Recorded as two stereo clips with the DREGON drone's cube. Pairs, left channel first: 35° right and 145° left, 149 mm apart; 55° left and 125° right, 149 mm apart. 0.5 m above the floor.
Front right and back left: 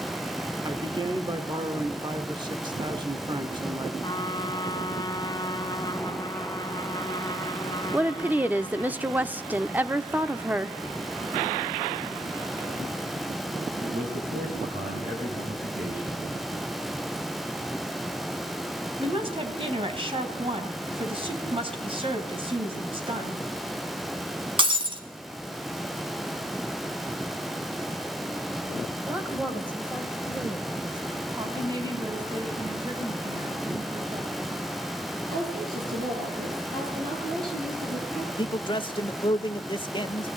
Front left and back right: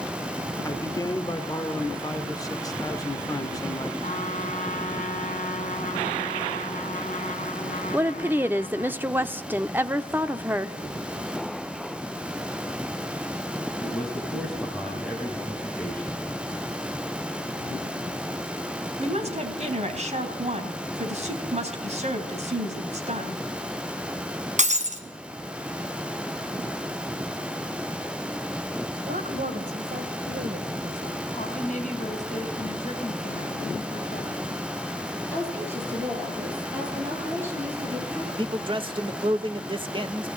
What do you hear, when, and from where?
0.7 s a man speaking: 105° left, 1.3 m
4.0 s a trumpet: 30° left, 0.9 m
7.9 s a woman speaking: 165° right, 0.7 m
13.8 s a man speaking: 145° left, 3.5 m
19.0 s a woman speaking: 165° right, 3.5 m
24.6 s breaking glass: 160° right, 2.5 m
29.1 s a woman speaking: 135° right, 3 m
31.3 s a woman speaking: 85° left, 3 m
35.3 s a woman speaking: 160° left, 8 m
38.4 s a man speaking: 80° right, 1.1 m